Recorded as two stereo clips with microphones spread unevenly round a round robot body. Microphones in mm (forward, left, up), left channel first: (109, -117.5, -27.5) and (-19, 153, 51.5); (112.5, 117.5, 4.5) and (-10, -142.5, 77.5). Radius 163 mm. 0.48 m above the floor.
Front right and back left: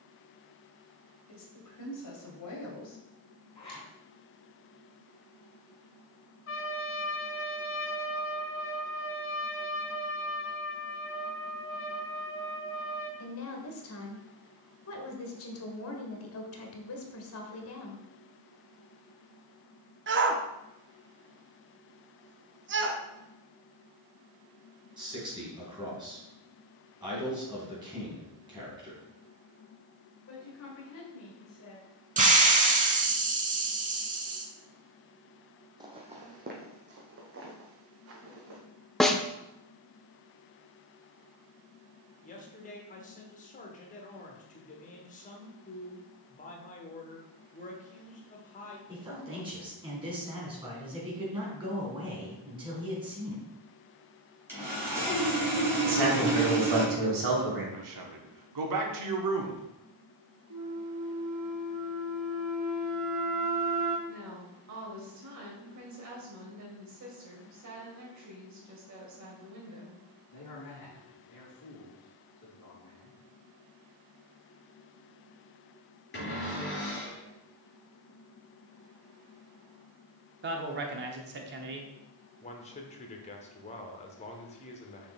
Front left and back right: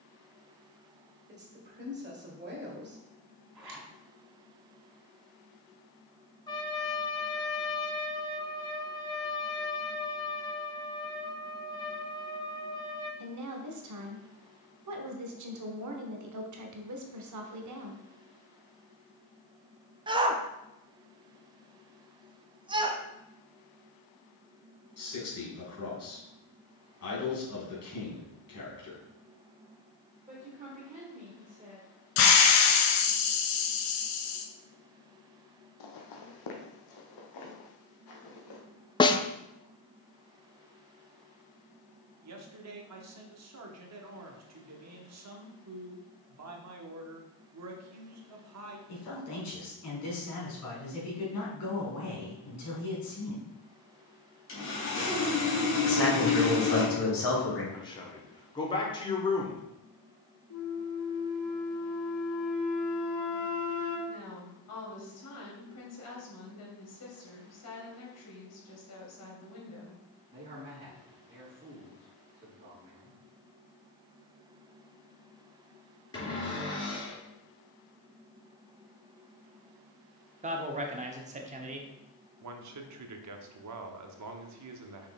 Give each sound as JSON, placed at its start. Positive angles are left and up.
{"t": 1.3, "sound": "a woman speaking", "azimuth_deg": -55, "distance_m": 2.0}
{"t": 3.5, "sound": "a zipper", "azimuth_deg": -135, "distance_m": 3.0}
{"t": 6.5, "sound": "a trumpet", "azimuth_deg": -15, "distance_m": 1.1}
{"t": 13.2, "sound": "a woman speaking", "azimuth_deg": -90, "distance_m": 1.3}
{"t": 20.1, "sound": "a shout", "azimuth_deg": 160, "distance_m": 0.7}
{"t": 25.0, "sound": "a man speaking", "azimuth_deg": 35, "distance_m": 3.5}
{"t": 30.3, "sound": "a woman speaking", "azimuth_deg": -45, "distance_m": 1.6}
{"t": 32.2, "sound": "a hiss", "azimuth_deg": 55, "distance_m": 1.1}
{"t": 35.8, "sound": "footsteps", "azimuth_deg": 45, "distance_m": 1.3}
{"t": 39.0, "sound": "a snare drum", "azimuth_deg": 10, "distance_m": 0.5}
{"t": 42.2, "sound": "a man speaking", "azimuth_deg": -95, "distance_m": 1.2}
{"t": 48.9, "sound": "a man speaking", "azimuth_deg": 40, "distance_m": 4.0}
{"t": 54.5, "sound": "sawing", "azimuth_deg": 30, "distance_m": 3.0}
{"t": 55.9, "sound": "a man speaking", "azimuth_deg": 95, "distance_m": 3.0}
{"t": 57.7, "sound": "a man speaking", "azimuth_deg": 120, "distance_m": 1.2}
{"t": 60.5, "sound": "a flute", "azimuth_deg": 90, "distance_m": 2.0}
{"t": 64.1, "sound": "a woman speaking", "azimuth_deg": 80, "distance_m": 2.5}
{"t": 70.3, "sound": "a man speaking", "azimuth_deg": -40, "distance_m": 4.0}
{"t": 76.1, "sound": "a cupboard door", "azimuth_deg": -10, "distance_m": 4.0}
{"t": 80.4, "sound": "a man speaking", "azimuth_deg": 175, "distance_m": 0.9}
{"t": 82.4, "sound": "a man speaking", "azimuth_deg": -105, "distance_m": 1.0}